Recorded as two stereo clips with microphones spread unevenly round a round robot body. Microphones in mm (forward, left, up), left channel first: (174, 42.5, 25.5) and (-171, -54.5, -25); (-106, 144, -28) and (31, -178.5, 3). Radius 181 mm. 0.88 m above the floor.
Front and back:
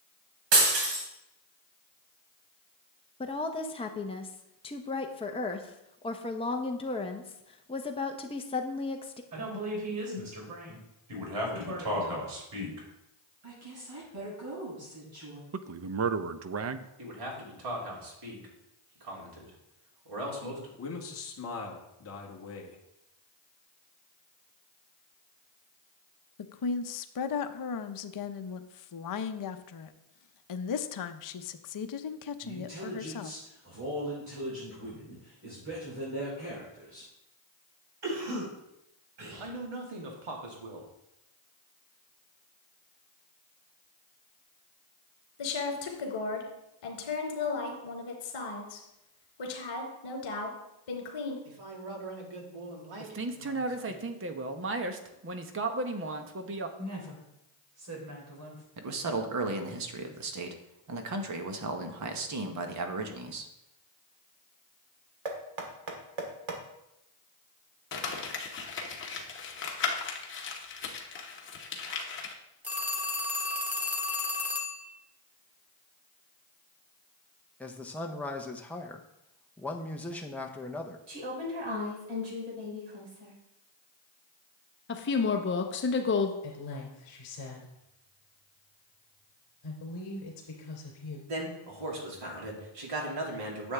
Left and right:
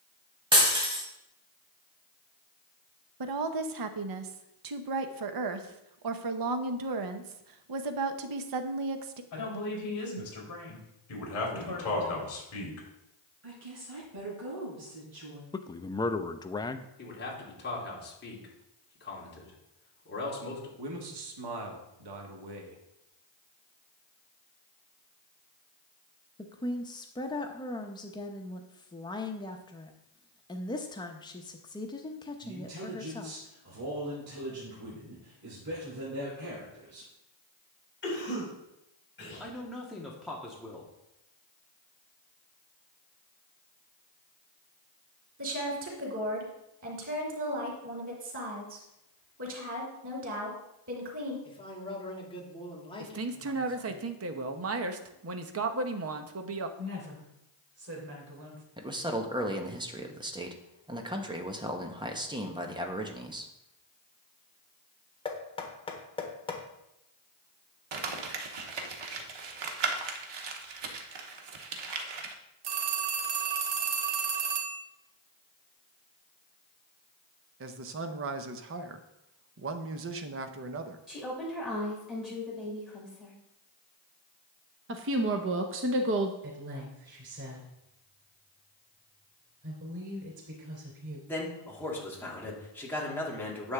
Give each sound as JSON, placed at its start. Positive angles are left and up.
{"t": 0.5, "sound": "breaking glass", "azimuth_deg": -145, "distance_m": 2.5}
{"t": 3.2, "sound": "a woman speaking", "azimuth_deg": -65, "distance_m": 0.8}
{"t": 9.3, "sound": "a woman speaking", "azimuth_deg": 150, "distance_m": 4.0}
{"t": 11.1, "sound": "a man speaking", "azimuth_deg": 160, "distance_m": 4.0}
{"t": 13.4, "sound": "a woman speaking", "azimuth_deg": -115, "distance_m": 5.5}
{"t": 15.5, "sound": "a man speaking", "azimuth_deg": -175, "distance_m": 0.5}
{"t": 17.0, "sound": "a man speaking", "azimuth_deg": 170, "distance_m": 3.0}
{"t": 20.8, "sound": "a man speaking", "azimuth_deg": -40, "distance_m": 1.6}
{"t": 26.4, "sound": "a woman speaking", "azimuth_deg": 45, "distance_m": 0.6}
{"t": 32.4, "sound": "a man speaking", "azimuth_deg": -110, "distance_m": 2.5}
{"t": 38.0, "sound": "a cough", "azimuth_deg": 175, "distance_m": 5.5}
{"t": 39.4, "sound": "a man speaking", "azimuth_deg": -155, "distance_m": 1.4}
{"t": 45.4, "sound": "a woman speaking", "azimuth_deg": -10, "distance_m": 2.5}
{"t": 51.5, "sound": "a man speaking", "azimuth_deg": -175, "distance_m": 2.0}
{"t": 53.0, "sound": "a man speaking", "azimuth_deg": -115, "distance_m": 0.9}
{"t": 56.8, "sound": "a woman speaking", "azimuth_deg": -115, "distance_m": 3.0}
{"t": 58.8, "sound": "a man speaking", "azimuth_deg": -145, "distance_m": 1.0}
{"t": 65.2, "sound": "knocking", "azimuth_deg": -170, "distance_m": 1.5}
{"t": 67.9, "sound": "crumpling", "azimuth_deg": -45, "distance_m": 1.2}
{"t": 72.6, "sound": "a phone ringing", "azimuth_deg": -80, "distance_m": 1.4}
{"t": 77.6, "sound": "a man speaking", "azimuth_deg": -80, "distance_m": 0.6}
{"t": 81.1, "sound": "a woman speaking", "azimuth_deg": -155, "distance_m": 4.5}
{"t": 84.9, "sound": "a woman speaking", "azimuth_deg": -30, "distance_m": 0.8}
{"t": 86.4, "sound": "a woman speaking", "azimuth_deg": -10, "distance_m": 3.0}
{"t": 91.3, "sound": "a man speaking", "azimuth_deg": -165, "distance_m": 2.5}